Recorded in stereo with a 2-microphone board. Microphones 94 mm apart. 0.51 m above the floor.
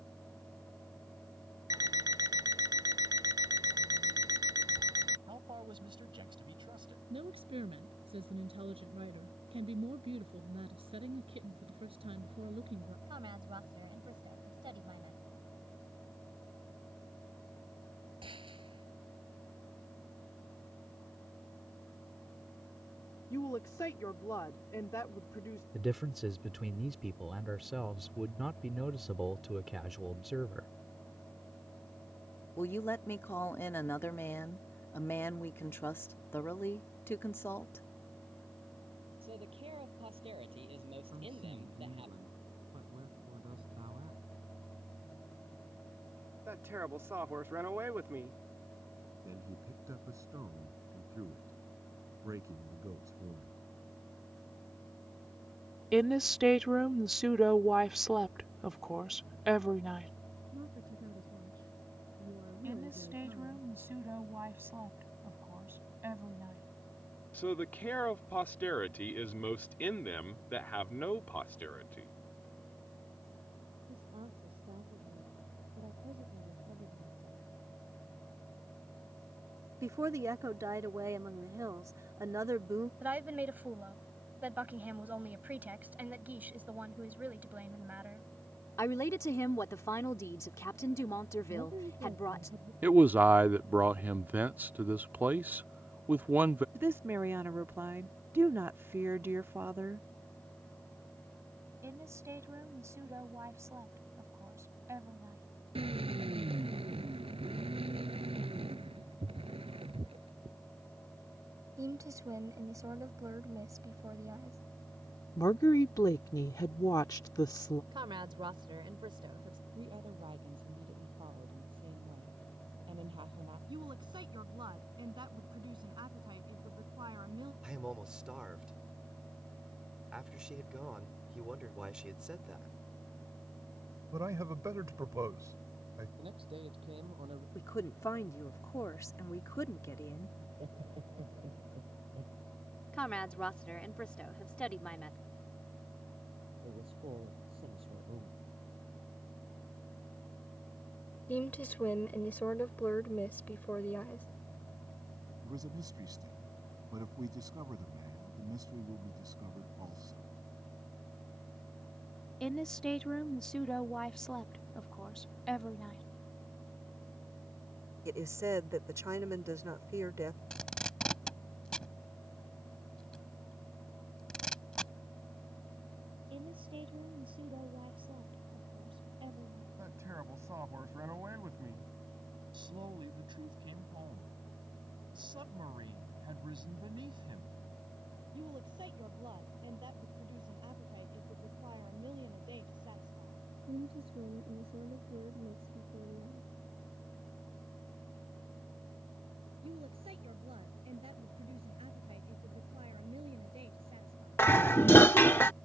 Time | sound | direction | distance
1.7 | an alarm clock | 40° right (ahead or behind) | ?
5.3 | a man speaking | 60° right (ahead or behind) | ?
7.1 | a woman speaking | 75° right (ahead or behind) | ?
13.1 | a woman speaking | 60° right (ahead or behind) | ?
18.2 | a gunshot | 65° right (ahead or behind) | ?
23.3 | a woman speaking | 35° left (ahead or behind) | ?
25.7 | a man speaking | 5° right (ahead or behind) | ?
32.6 | a woman speaking | 25° left (ahead or behind) | ?
39.2 | a man speaking | 80° right | ?
41.1 | a man speaking | 70° right (ahead or behind) | ?
46.5 | a man speaking | 25° right (ahead or behind) | ?
49.2 | a man speaking | 35° right (ahead or behind) | ?
55.9 | a woman speaking | 5° right (ahead or behind) | ?
60.5 | a woman speaking | 45° right (ahead or behind) | ?
62.6 | a woman speaking | 25° right (ahead or behind) | ?
67.3 | a man speaking | 15° left (ahead or behind) | ?
73.9 | a woman speaking | 75° right (ahead or behind) | ?
79.8 | a woman speaking | 35° right (ahead or behind) | ?
83.0 | a woman speaking | 20° right (ahead or behind) | ?
88.8 | a woman speaking | 30° left (ahead or behind) | ?
91.5 | a woman speaking | 50° right (ahead or behind) | ?
92.8 | a man speaking | 20° right (ahead or behind) | ?
96.8 | a woman speaking | 25° right (ahead or behind) | ?
101.8 | a woman speaking | 30° right (ahead or behind) | ?
105.8 | a drill | 85° right | ?
111.8 | a woman speaking | 35° right (ahead or behind) | ?
115.4 | a woman speaking | 40° left (ahead or behind) | ?
117.9 | a woman speaking | 60° right (ahead or behind) | ?
119.8 | a woman speaking | 65° right (ahead or behind) | ?
123.7 | a woman speaking | 55° right (ahead or behind) | ?
127.6 | a man speaking | 10° right (ahead or behind) | ?
134.1 | a man speaking | 35° right (ahead or behind) | ?
136.2 | a man speaking | 80° right | ?
137.6 | a woman speaking | 30° left (ahead or behind) | ?
140.4 | laughter | 70° right (ahead or behind) | ?
142.9 | a woman speaking | 10° left (ahead or behind) | ?
146.6 | a man speaking | 80° right | ?
151.3 | a woman speaking | 20° left (ahead or behind) | ?
155.4 | a man speaking | 45° right (ahead or behind) | ?
162.4 | a woman speaking | 5° left (ahead or behind) | ?
168.1 | a woman speaking | 35° right (ahead or behind) | ?
170.5 | tape being pulled | 10° left (ahead or behind) | ?
176.3 | a woman speaking | 70° right (ahead or behind) | ?
179.8 | a man speaking | 30° right (ahead or behind) | ?
182.5 | a woman speaking | 60° right (ahead or behind) | ?
188.3 | a woman speaking | 55° right (ahead or behind) | ?
193.7 | a woman speaking | 85° right | ?
199.6 | a woman speaking | 85° right | ?
204.4 | dishes clattering | 25° left (ahead or behind) | ?